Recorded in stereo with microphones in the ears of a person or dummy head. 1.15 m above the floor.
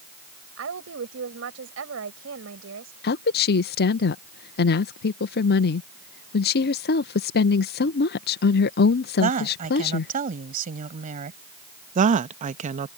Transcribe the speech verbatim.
I will be with you as much as ever I can, my dearest. How could she stand up and ask people for money when she herself was spending so much on her own selfish that pleasure? That I cannot tell you, Signor Merrick. That I cannot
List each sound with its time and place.
0.6 s a woman speaking: 80° right
3.0 s a woman speaking: 50° left (ahead or behind)
9.2 s a woman speaking: 50° right (ahead or behind)
11.9 s a woman speaking: 45° right (ahead or behind)